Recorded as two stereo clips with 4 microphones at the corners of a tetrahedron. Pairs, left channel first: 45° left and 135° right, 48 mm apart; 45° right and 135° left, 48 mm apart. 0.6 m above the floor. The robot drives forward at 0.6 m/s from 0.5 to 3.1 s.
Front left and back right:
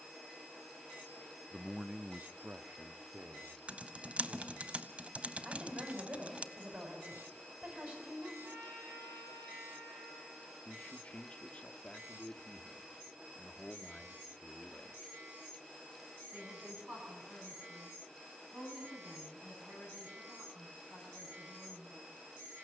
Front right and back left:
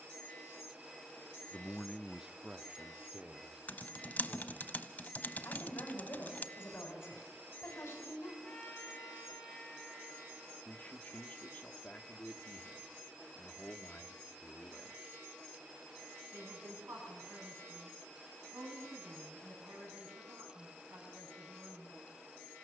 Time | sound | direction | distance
1.5 | a man speaking | 40° right | 0.5 m
3.7 | typing on a keyboard | 85° right | 0.5 m
5.5 | a woman speaking | 90° right | 4.5 m
8.4 | a trumpet | 115° right | 3.5 m
10.7 | a man speaking | 10° right | 1.0 m
16.3 | a woman speaking | 160° left | 5.5 m